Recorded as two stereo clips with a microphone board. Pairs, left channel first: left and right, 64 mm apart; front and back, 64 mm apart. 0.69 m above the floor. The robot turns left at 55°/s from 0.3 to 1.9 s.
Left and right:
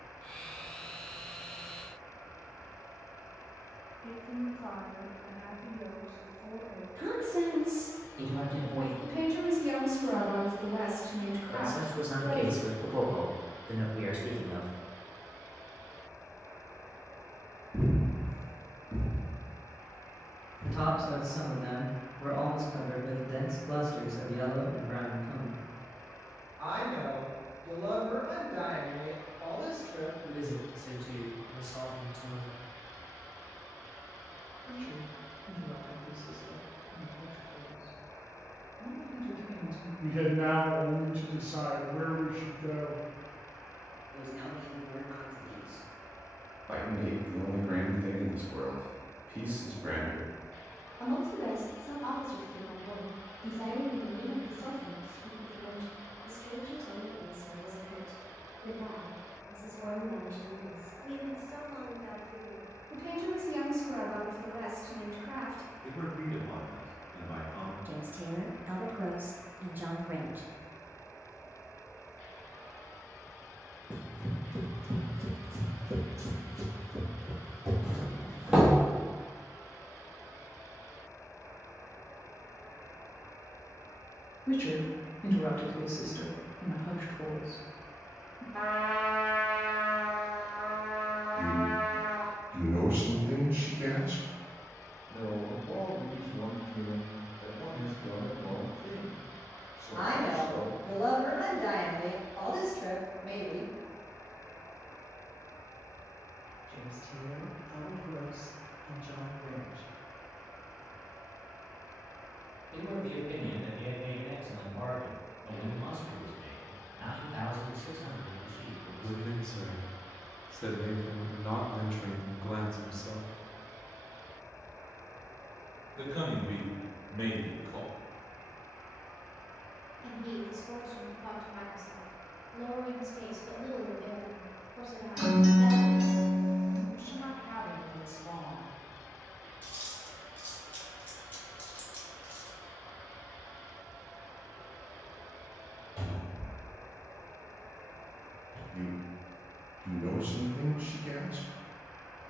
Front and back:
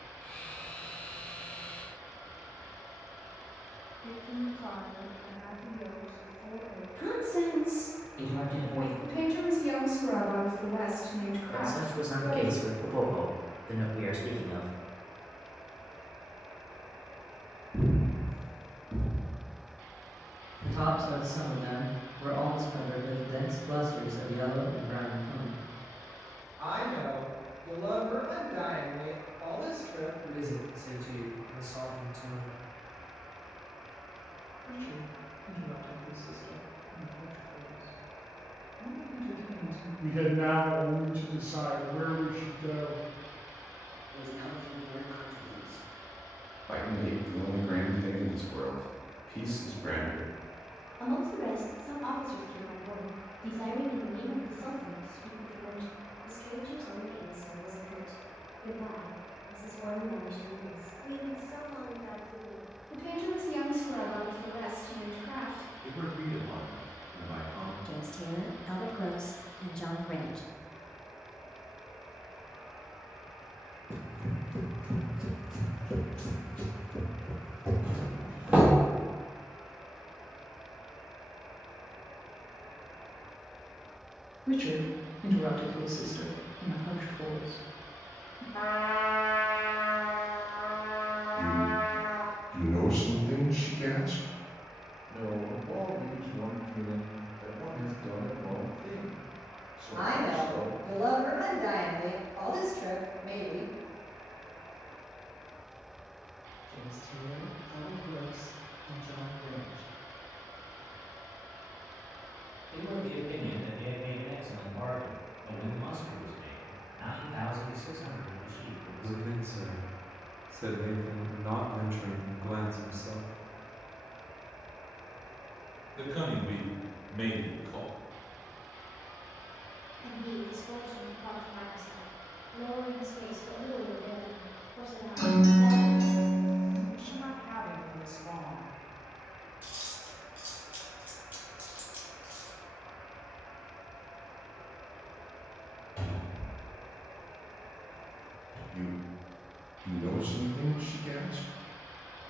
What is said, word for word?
fifteen five and add the yolks of four eggs. Nonsense! The painter was the young scribe of the West named As such was not the case Kraft. with Popopo, the nook we are speaking of. The tops of some of them were almost covered with dense clusters of yellow and brown cone. I know. You love her undyingly all this trip. Who is it? said Jude, in a softened tone. Archie, interrupted his sister, in a hushed voice. Only entertains me. We had now only to decide where we should go. It was now looking very hard for peace. Fighting ain't the only grand thing in this world. Peace is grander. Amongst the rest, some officers came on board, desiring in the name of the Sultan to speak with the merchant. The strangers only answered with a curt goodbye. Missus Warren managed to wheeze. We've been so long without food. The painter was a young scribe of the West named Kraft. It would read upon it, and by com- James Taylor, Albert Gross, and John Grant. Richard, interrupted his sister, in a hushed voice. You... you know something? She gasped. No, always one feeling that one has done a wrong thing. So I much know. So... You'll love her undyingly all this trip, maybe. James Taylor, Albert Gross, and John Grant. They were of the opinion that they had made an excellent bargain, but when the muster was made, nine thousand six hundred of the sheep were missing. Woodman, sir, said Nathan, not venturing a glance himself. The coming week may be caught. And he, the sportsman, thought to himself, lowering his gaze but little availed him, for said I, That we shall not have any for this long. You... you know something? She gasped.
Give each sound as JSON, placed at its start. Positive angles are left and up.
{"t": 4.0, "sound": "a woman speaking", "azimuth_deg": 45, "distance_m": 0.9}
{"t": 7.0, "sound": "a woman speaking", "azimuth_deg": -55, "distance_m": 1.5}
{"t": 9.0, "sound": "a woman speaking", "azimuth_deg": -90, "distance_m": 1.6}
{"t": 11.5, "sound": "a man speaking", "azimuth_deg": -125, "distance_m": 1.0}
{"t": 17.7, "sound": "breathing", "azimuth_deg": -135, "distance_m": 0.7}
{"t": 20.6, "sound": "a man speaking", "azimuth_deg": 180, "distance_m": 0.9}
{"t": 26.6, "sound": "a woman speaking", "azimuth_deg": -140, "distance_m": 1.2}
{"t": 30.2, "sound": "a man speaking", "azimuth_deg": -170, "distance_m": 1.4}
{"t": 34.7, "sound": "a woman speaking", "azimuth_deg": -30, "distance_m": 1.1}
{"t": 40.0, "sound": "a man speaking", "azimuth_deg": -135, "distance_m": 0.6}
{"t": 44.1, "sound": "a man speaking", "azimuth_deg": -155, "distance_m": 1.1}
{"t": 46.7, "sound": "a man speaking", "azimuth_deg": -75, "distance_m": 0.9}
{"t": 51.0, "sound": "a woman speaking", "azimuth_deg": 75, "distance_m": 1.0}
{"t": 56.2, "sound": "a woman speaking", "azimuth_deg": -70, "distance_m": 1.8}
{"t": 61.0, "sound": "a woman speaking", "azimuth_deg": -10, "distance_m": 1.1}
{"t": 62.9, "sound": "a woman speaking", "azimuth_deg": -65, "distance_m": 1.2}
{"t": 65.8, "sound": "a man speaking", "azimuth_deg": 135, "distance_m": 0.9}
{"t": 67.8, "sound": "a woman speaking", "azimuth_deg": -70, "distance_m": 0.5}
{"t": 73.9, "sound": "running footsteps", "azimuth_deg": -160, "distance_m": 0.9}
{"t": 77.8, "sound": "a doorbell", "azimuth_deg": -150, "distance_m": 0.9}
{"t": 84.5, "sound": "a woman speaking", "azimuth_deg": 90, "distance_m": 0.7}
{"t": 88.5, "sound": "a trumpet", "azimuth_deg": 0, "distance_m": 0.8}
{"t": 91.3, "sound": "a man speaking", "azimuth_deg": -85, "distance_m": 1.4}
{"t": 95.1, "sound": "a man speaking", "azimuth_deg": 105, "distance_m": 0.8}
{"t": 100.0, "sound": "a woman speaking", "azimuth_deg": 165, "distance_m": 1.5}
{"t": 106.7, "sound": "a woman speaking", "azimuth_deg": -30, "distance_m": 1.2}
{"t": 112.7, "sound": "a man speaking", "azimuth_deg": -145, "distance_m": 1.4}
{"t": 119.0, "sound": "a man speaking", "azimuth_deg": 160, "distance_m": 0.7}
{"t": 126.0, "sound": "a man speaking", "azimuth_deg": -90, "distance_m": 1.3}
{"t": 130.0, "sound": "a woman speaking", "azimuth_deg": -10, "distance_m": 0.8}
{"t": 135.2, "sound": "a guitar", "azimuth_deg": -10, "distance_m": 1.0}
{"t": 136.9, "sound": "a woman speaking", "azimuth_deg": 70, "distance_m": 0.6}
{"t": 139.6, "sound": "chewing", "azimuth_deg": 135, "distance_m": 0.8}
{"t": 146.0, "sound": "a cupboard door", "azimuth_deg": -70, "distance_m": 1.8}
{"t": 148.7, "sound": "a man speaking", "azimuth_deg": -130, "distance_m": 0.6}